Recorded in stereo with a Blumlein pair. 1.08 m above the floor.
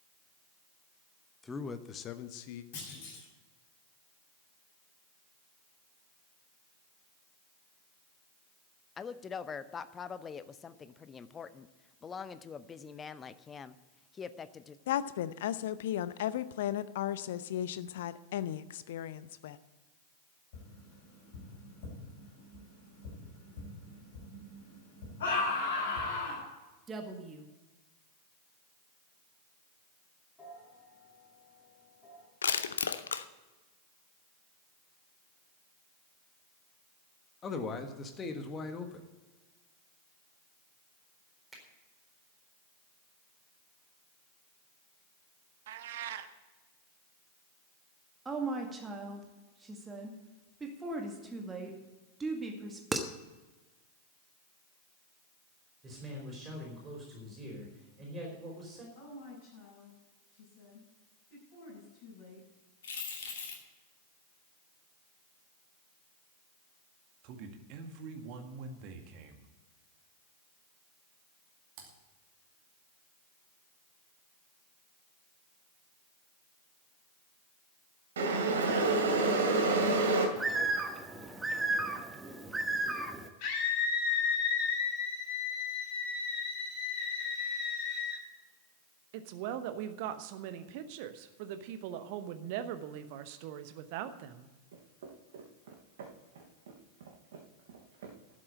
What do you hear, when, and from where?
1.4 s a man speaking: 10° left, 1.0 m; by 2.6 s 55° left, 0.8 m
2.7 s a clunk: 50° left, 7.5 m
9.0 s a woman speaking: 20° left, 0.7 m
14.9 s a woman speaking: 55° left, 0.6 m
20.5 s tapping: 50° left, 8 m
25.2 s a scream: 55° left, 4 m
26.9 s a woman speaking: 20° right, 1.5 m
30.4 s a bell: 10° left, 7.5 m
32.4 s crushing: 70° left, 0.6 m
37.4 s a man speaking: 25° left, 1.6 m
41.5 s a finger snap: 5° right, 4 m
45.7 s a cat meowing: 55° right, 0.8 m
48.2 s a woman speaking: 15° right, 2.5 m
52.9 s dishes clattering: 10° right, 1.2 m
55.8 s a man speaking: 20° right, 4.5 m
59.0 s a woman speaking: 45° left, 7.5 m
62.8 s keys jangling: 65° left, 2 m
67.2 s a man speaking: 40° right, 1.9 m
71.8 s typing on a keyboard: 45° right, 2.5 m
78.2 s boiling: 60° right, 2 m
80.4 s a bird: 10° right, 1.1 m
83.4 s a scream: 40° left, 8 m
89.1 s a woman speaking: 45° right, 1.0 m
94.7 s footsteps: 55° right, 3.5 m